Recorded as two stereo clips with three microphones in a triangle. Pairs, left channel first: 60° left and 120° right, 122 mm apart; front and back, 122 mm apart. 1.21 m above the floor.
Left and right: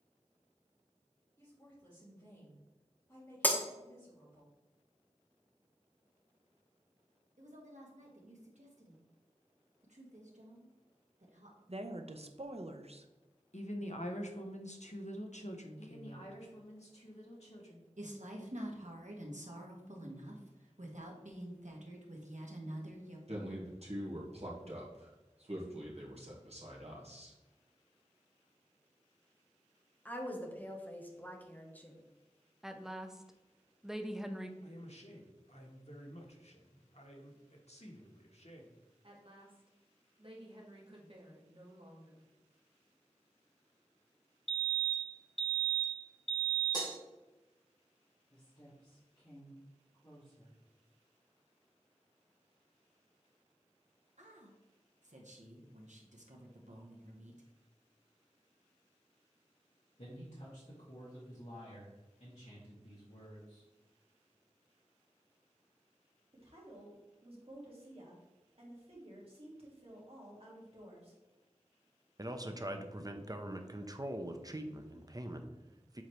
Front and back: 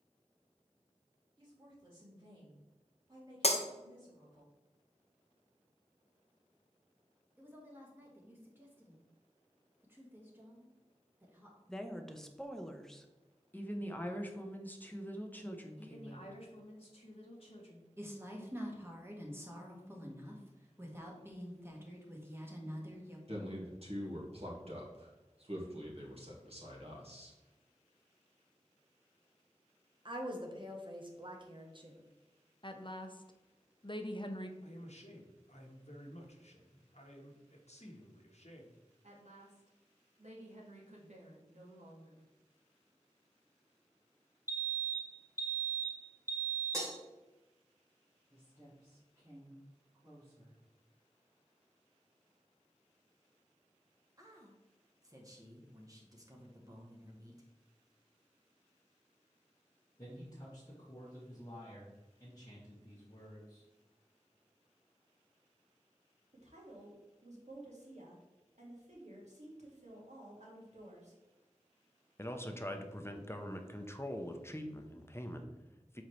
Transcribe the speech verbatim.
He's worthless in vain. Why make him miserable? It was only last night that you suggested it. The truth is, John, that Hop... They are despoilers. Even the Irish woman's two little children Even came the out. Irish woman's two little children. Is life not hard and sorrowful enough without being fettered with yet another yoke? Gently the two were plucked up. Swiftly they were set beside us. I was the pale-faced, black-haired chick. At last, Lady Henry... I am ashamed. I am very much ashamed. I am exceedingly ashamed. At last, Lady Henry could bear it no longer. The steps came closer. Ah, said she when she discovered the bone in her meat. Then he touched the chords of his lyre and chanted these words. The title was Boadicea, and the figure seemed to fill all out of doors. It also tried to prevent government control of treatment and payment.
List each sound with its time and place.
1.4 s a woman speaking: 115° left, 3 m
3.4 s breaking glass: 15° right, 0.9 m
7.4 s a woman speaking: 105° right, 1.7 m
11.7 s a woman speaking: 85° right, 0.7 m
13.5 s a woman speaking: 75° left, 0.9 m
15.8 s a woman speaking: 35° left, 1.2 m
18.0 s a woman speaking: 110° right, 1.3 m
23.3 s a man speaking: 150° right, 1.8 m
30.1 s a woman speaking: 135° left, 1.1 m
32.6 s a woman speaking: 35° right, 0.6 m
34.6 s a man speaking: 30° left, 1.2 m
39.0 s a woman speaking: 165° right, 1.6 m
44.5 s a fire alarm: 140° left, 1.2 m
46.7 s breaking glass: 115° left, 2.5 m
48.3 s a woman speaking: 115° left, 1.9 m
54.2 s a man speaking: 120° right, 1.1 m
60.0 s a man speaking: 60° left, 1.5 m
66.3 s a woman speaking: 155° right, 2 m
72.2 s a man speaking: 65° right, 0.6 m